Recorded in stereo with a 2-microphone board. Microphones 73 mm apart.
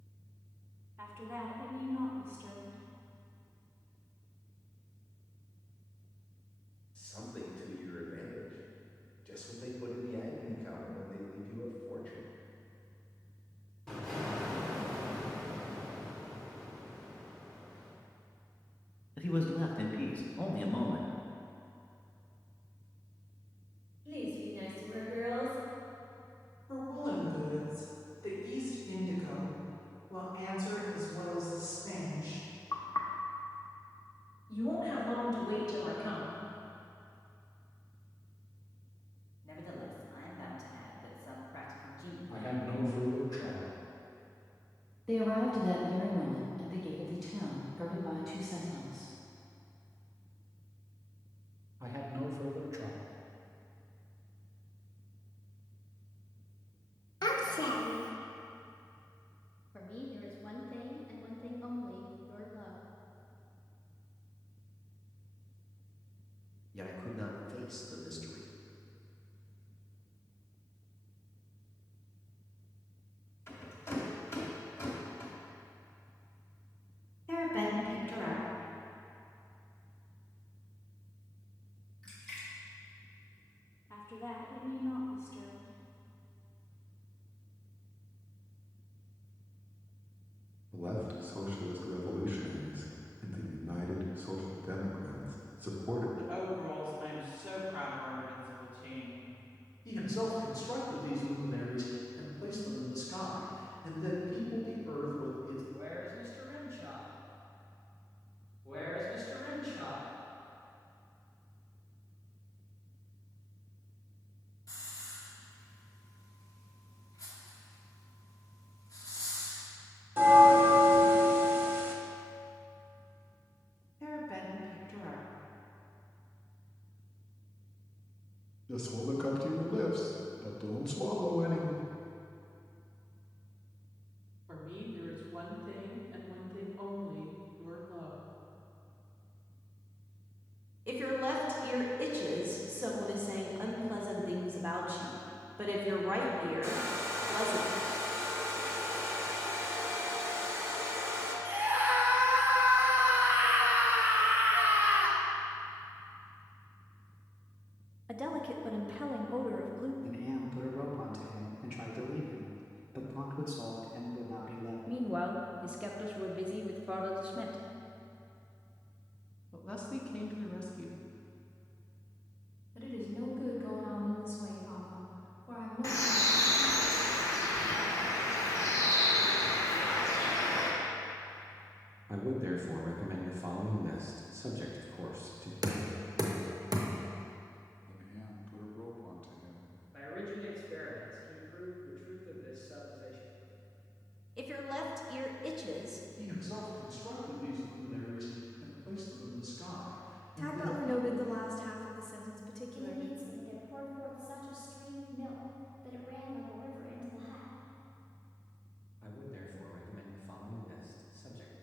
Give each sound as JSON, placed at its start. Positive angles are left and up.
{"t": 1.0, "sound": "a woman speaking", "side_deg": -35, "distance_m": 1.2}
{"t": 7.0, "sound": "a man speaking", "side_deg": 15, "distance_m": 1.2}
{"t": 13.9, "sound": "an explosion", "side_deg": 10, "distance_m": 1.1}
{"t": 19.2, "sound": "a man speaking", "side_deg": 20, "distance_m": 0.6}
{"t": 24.1, "sound": "a woman speaking", "side_deg": -30, "distance_m": 1.7}
{"t": 26.7, "sound": "a woman speaking", "side_deg": 70, "distance_m": 1.5}
{"t": 32.7, "sound": "knocking", "side_deg": 65, "distance_m": 0.5}
{"t": 34.5, "sound": "a woman speaking", "side_deg": 65, "distance_m": 2.0}
{"t": 39.4, "sound": "a man speaking", "side_deg": 55, "distance_m": 1.3}
{"t": 42.3, "sound": "a man speaking", "side_deg": 60, "distance_m": 1.8}
{"t": 45.1, "sound": "a woman speaking", "side_deg": 0, "distance_m": 0.8}
{"t": 51.8, "sound": "a man speaking", "side_deg": -45, "distance_m": 0.7}
{"t": 57.2, "sound": "a child speaking", "side_deg": 80, "distance_m": 0.6}
{"t": 59.7, "sound": "a woman speaking", "side_deg": 20, "distance_m": 0.6}
{"t": 66.7, "sound": "a man speaking", "side_deg": 5, "distance_m": 0.8}
{"t": 73.5, "sound": "a rattle", "side_deg": 40, "distance_m": 1.0}
{"t": 77.3, "sound": "a woman speaking", "side_deg": 30, "distance_m": 1.3}
{"t": 82.0, "sound": "a splash", "side_deg": 10, "distance_m": 1.2}
{"t": 83.9, "sound": "a woman speaking", "side_deg": 35, "distance_m": 1.0}
{"t": 90.7, "sound": "a man speaking", "side_deg": -25, "distance_m": 0.8}
{"t": 96.2, "sound": "a woman speaking", "side_deg": -25, "distance_m": 1.4}
{"t": 99.8, "sound": "a man speaking", "side_deg": 60, "distance_m": 1.6}
{"t": 105.7, "sound": "a man speaking", "side_deg": -30, "distance_m": 0.9}
{"t": 108.7, "sound": "a man speaking", "side_deg": 5, "distance_m": 1.9}
{"t": 114.7, "sound": "a hiss", "side_deg": 55, "distance_m": 1.2}
{"t": 120.2, "sound": "a bell", "side_deg": -25, "distance_m": 0.6}
{"t": 124.0, "sound": "a woman speaking", "side_deg": 35, "distance_m": 1.2}
{"t": 128.7, "sound": "a man speaking", "side_deg": 10, "distance_m": 0.8}
{"t": 134.5, "sound": "a woman speaking", "side_deg": -25, "distance_m": 1.4}
{"t": 140.9, "sound": "a woman speaking", "side_deg": -25, "distance_m": 0.8}
{"t": 146.6, "sound": "a hair dryer", "side_deg": -35, "distance_m": 0.7}
{"t": 151.4, "sound": "a scream", "side_deg": -25, "distance_m": 0.7}
{"t": 158.1, "sound": "a woman speaking", "side_deg": -15, "distance_m": 0.5}
{"t": 160.0, "sound": "a man speaking", "side_deg": -15, "distance_m": 0.5}
{"t": 164.9, "sound": "a woman speaking", "side_deg": -15, "distance_m": 0.5}
{"t": 169.5, "sound": "a woman speaking", "side_deg": 15, "distance_m": 0.7}
{"t": 172.8, "sound": "a woman speaking", "side_deg": 35, "distance_m": 1.3}
{"t": 175.8, "sound": "a bird", "side_deg": 45, "distance_m": 0.8}
{"t": 182.1, "sound": "a man speaking", "side_deg": -35, "distance_m": 0.5}
{"t": 185.6, "sound": "knocking", "side_deg": -65, "distance_m": 0.5}
{"t": 187.9, "sound": "a man speaking", "side_deg": 20, "distance_m": 0.7}
{"t": 189.9, "sound": "a man speaking", "side_deg": 15, "distance_m": 1.4}
{"t": 194.4, "sound": "a woman speaking", "side_deg": -10, "distance_m": 0.7}
{"t": 196.2, "sound": "a man speaking", "side_deg": 0, "distance_m": 1.6}
{"t": 200.4, "sound": "a woman speaking", "side_deg": 5, "distance_m": 0.7}
{"t": 202.8, "sound": "a woman speaking", "side_deg": -15, "distance_m": 1.6}
{"t": 209.0, "sound": "a man speaking", "side_deg": 25, "distance_m": 1.0}